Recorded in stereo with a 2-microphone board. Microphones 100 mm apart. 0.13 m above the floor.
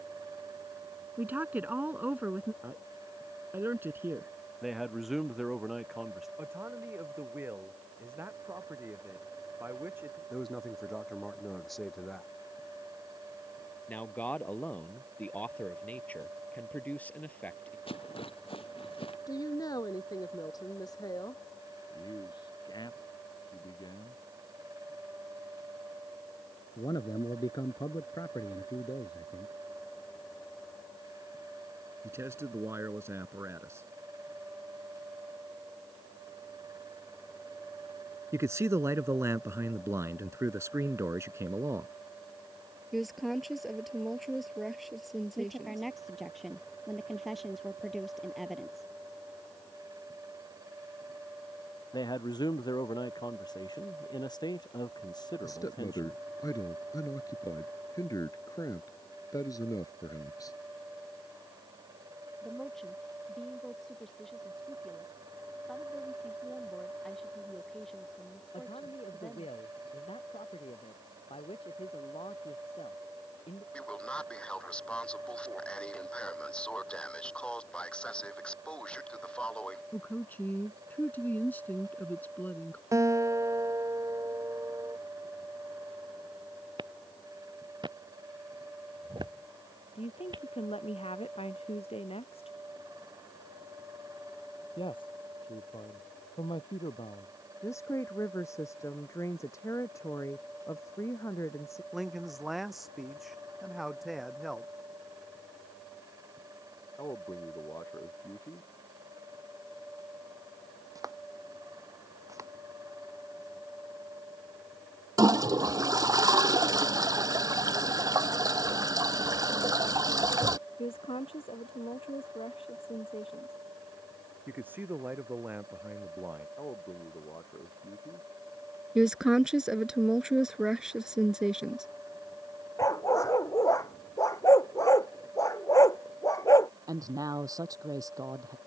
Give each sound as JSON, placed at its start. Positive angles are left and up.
{"t": 1.2, "sound": "a woman speaking", "side_deg": -20}
{"t": 2.6, "sound": "a man speaking", "side_deg": -25}
{"t": 4.6, "sound": "a man speaking", "side_deg": 0}
{"t": 6.4, "sound": "a man speaking", "side_deg": -25}
{"t": 10.3, "sound": "a man speaking", "side_deg": 0}
{"t": 13.9, "sound": "a man speaking", "side_deg": 15}
{"t": 17.9, "sound": "a rattle", "side_deg": 65}
{"t": 19.3, "sound": "a woman speaking", "side_deg": 40}
{"t": 21.9, "sound": "a man speaking", "side_deg": 45}
{"t": 26.8, "sound": "a man speaking", "side_deg": 45}
{"t": 32.0, "sound": "a man speaking", "side_deg": -30}
{"t": 38.3, "sound": "a man speaking", "side_deg": -30}
{"t": 42.9, "sound": "a woman speaking", "side_deg": 0}
{"t": 45.4, "sound": "a woman speaking", "side_deg": 0}
{"t": 51.9, "sound": "a man speaking", "side_deg": 45}
{"t": 55.4, "sound": "a man speaking", "side_deg": 40}
{"t": 62.4, "sound": "a woman speaking", "side_deg": 5}
{"t": 68.5, "sound": "a man speaking", "side_deg": 75}
{"t": 73.7, "sound": "a man speaking", "side_deg": 10}
{"t": 79.9, "sound": "a woman speaking", "side_deg": 20}
{"t": 82.9, "sound": "a guitar", "side_deg": -30}
{"t": 86.8, "sound": "a clap", "side_deg": -50}
{"t": 90.0, "sound": "a woman speaking", "side_deg": 80}
{"t": 94.8, "sound": "a man speaking", "side_deg": 60}
{"t": 97.6, "sound": "a woman speaking", "side_deg": 30}
{"t": 101.9, "sound": "a man speaking", "side_deg": -5}
{"t": 107.0, "sound": "a man speaking", "side_deg": 35}
{"t": 111.0, "sound": "footsteps", "side_deg": -35}
{"t": 115.2, "sound": "a toilet flushing", "side_deg": -35}
{"t": 120.8, "sound": "a woman speaking", "side_deg": 70}
{"t": 124.5, "sound": "a man speaking", "side_deg": -20}
{"t": 126.6, "sound": "a man speaking", "side_deg": 35}
{"t": 128.9, "sound": "a woman speaking", "side_deg": -5}
{"t": 132.8, "sound": "a dog barking", "side_deg": 35}
{"t": 136.9, "sound": "a woman speaking", "side_deg": -35}